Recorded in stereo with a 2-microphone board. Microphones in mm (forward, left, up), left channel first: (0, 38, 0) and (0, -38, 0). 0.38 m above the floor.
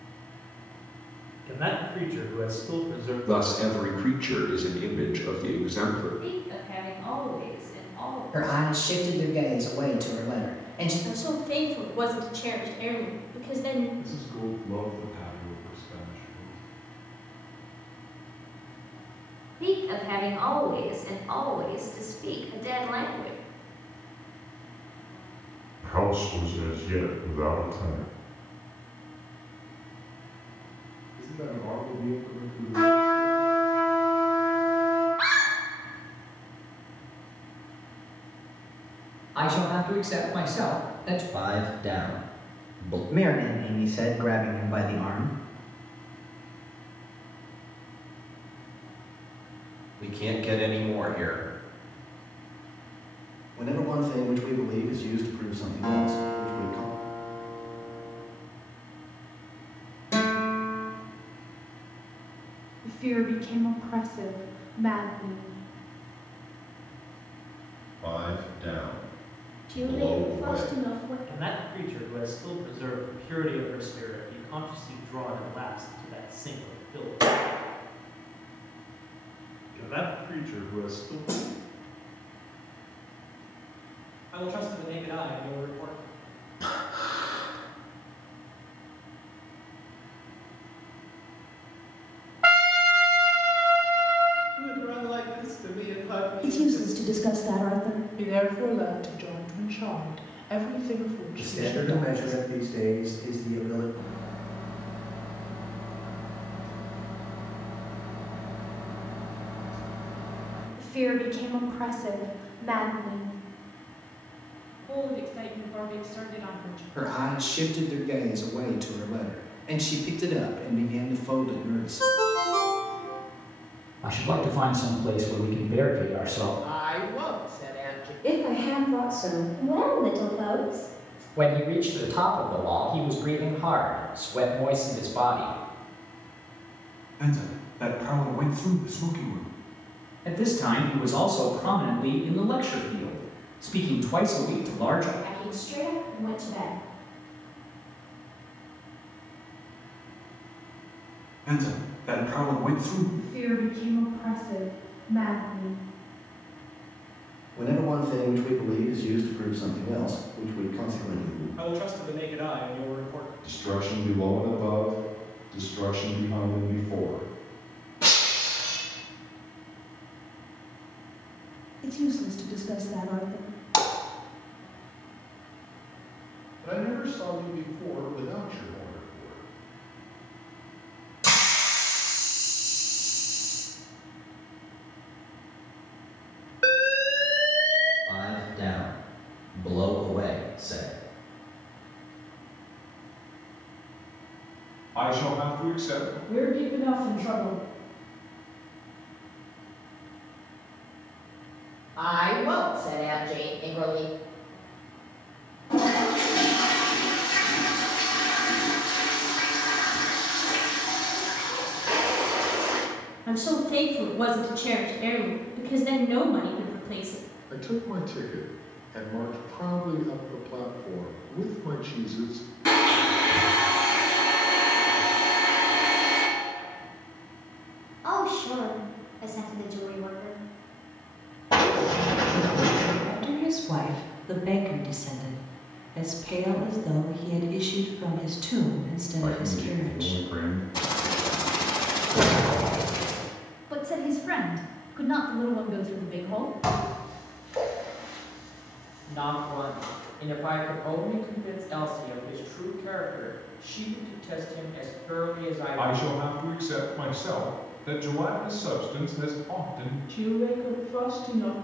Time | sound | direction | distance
1.5 | a man speaking | 25° right (ahead or behind) | 1.2 m
3.2 | a man speaking | 10° left (ahead or behind) | 1.1 m
6.2 | a woman speaking | 40° left (ahead or behind) | 1.7 m
8.3 | a man speaking | 50° left (ahead or behind) | 1.8 m
11.0 | a woman speaking | 40° left (ahead or behind) | 1.2 m
14.0 | a man speaking | 20° left (ahead or behind) | 1.3 m
19.6 | a woman speaking | 25° right (ahead or behind) | 1.5 m
25.8 | a man speaking | 30° right (ahead or behind) | 1.4 m
31.2 | a man speaking | 35° left (ahead or behind) | 1.8 m
32.7 | a trumpet | 45° left (ahead or behind) | 2 m
35.2 | a scream | 10° left (ahead or behind) | 2.0 m
39.4 | a man speaking | centre (ahead or behind) | 1.9 m
41.3 | a man speaking | 30° right (ahead or behind) | 0.8 m
43.1 | a man speaking | 20° left (ahead or behind) | 0.8 m
50.0 | a man speaking | 15° right (ahead or behind) | 1.2 m
53.6 | a man speaking | 30° left (ahead or behind) | 1.6 m
55.8 | a guitar | 70° left (ahead or behind) | 1.1 m
60.1 | a guitar | 35° left (ahead or behind) | 1.2 m
62.8 | a woman speaking | 10° right (ahead or behind) | 0.8 m
68.0 | a man speaking | 15° left (ahead or behind) | 1.7 m
69.7 | a woman speaking | 5° left (ahead or behind) | 1.8 m
71.3 | a man speaking | 20° right (ahead or behind) | 0.9 m
77.2 | a gunshot | 60° right (ahead or behind) | 0.5 m
79.8 | a man speaking | 15° left (ahead or behind) | 1.6 m
81.3 | a snare drum | 35° left (ahead or behind) | 0.7 m
84.3 | a man speaking | 25° left (ahead or behind) | 1.8 m
86.6 | breathing | 55° left (ahead or behind) | 0.8 m
92.4 | a trumpet | 15° right (ahead or behind) | 0.8 m
94.5 | a man speaking | 40° left (ahead or behind) | 1.3 m
96.4 | a woman speaking | 10° left (ahead or behind) | 0.8 m
98.2 | a woman speaking | 10° left (ahead or behind) | 0.9 m
101.4 | a man speaking | 35° left (ahead or behind) | 2 m
104.0 | a microwave | 50° left (ahead or behind) | 2 m
110.8 | a woman speaking | 5° right (ahead or behind) | 1.1 m
114.9 | a woman speaking | 25° left (ahead or behind) | 1.3 m
117.0 | a man speaking | 5° right (ahead or behind) | 0.8 m
122.0 | a ringtone | 45° left (ahead or behind) | 0.8 m
124.0 | a man speaking | 35° right (ahead or behind) | 1.2 m
126.6 | a woman speaking | 20° left (ahead or behind) | 0.8 m
128.2 | a woman speaking | 20° left (ahead or behind) | 1.0 m
129.6 | a woman speaking | 15° left (ahead or behind) | 1.7 m
131.4 | a man speaking | 25° right (ahead or behind) | 1.1 m
137.2 | a man speaking | 20° left (ahead or behind) | 1.0 m
140.2 | a man speaking | 55° left (ahead or behind) | 1.9 m
145.2 | a woman speaking | 60° left (ahead or behind) | 2.0 m
151.5 | a man speaking | 25° left (ahead or behind) | 1.2 m
153.2 | a woman speaking | 40° left (ahead or behind) | 1.7 m
157.6 | a man speaking | 20° left (ahead or behind) | 1.0 m
161.6 | a man speaking | 15° right (ahead or behind) | 1.4 m
163.4 | a man speaking | 60° left (ahead or behind) | 1.9 m
168.0 | breaking glass | 50° left (ahead or behind) | 1.8 m
171.8 | a woman speaking | 5° left (ahead or behind) | 0.8 m
173.7 | a splash | 60° left (ahead or behind) | 0.7 m
176.6 | a man speaking | 20° left (ahead or behind) | 1.8 m
181.2 | a hiss | 40° left (ahead or behind) | 1.0 m
186.6 | an alarm | 30° left (ahead or behind) | 0.5 m
188.1 | a man speaking | 45° left (ahead or behind) | 1.5 m
194.9 | a man speaking | 60° left (ahead or behind) | 2 m
196.3 | a woman speaking | 35° left (ahead or behind) | 1.3 m
202.0 | a woman speaking | 45° left (ahead or behind) | 1.8 m
205.7 | a toilet flushing | 90° left | 0.6 m
211.9 | a drawer | 30° right (ahead or behind) | 0.7 m
213.3 | a woman speaking | 35° left (ahead or behind) | 1.7 m
217.5 | a man speaking | 5° left (ahead or behind) | 1.0 m
222.7 | a blender | 50° left (ahead or behind) | 2 m
228.0 | a woman speaking | 45° left (ahead or behind) | 1.6 m
231.5 | writing | 70° left (ahead or behind) | 1.1 m
233.0 | a woman speaking | 10° right (ahead or behind) | 1.0 m
239.2 | a man speaking | 40° left (ahead or behind) | 2 m
240.7 | typing on a keyboard | 80° left | 0.7 m
242.1 | a whoosh | 5° right (ahead or behind) | 0.7 m
243.7 | a woman speaking | 5° left (ahead or behind) | 0.8 m
246.6 | dishes clattering | centre (ahead or behind) | 1.3 m
249.1 | a woman speaking | 65° left (ahead or behind) | 1.9 m
255.8 | a man speaking | 25° right (ahead or behind) | 0.9 m
260.1 | a woman speaking | 40° left (ahead or behind) | 1.9 m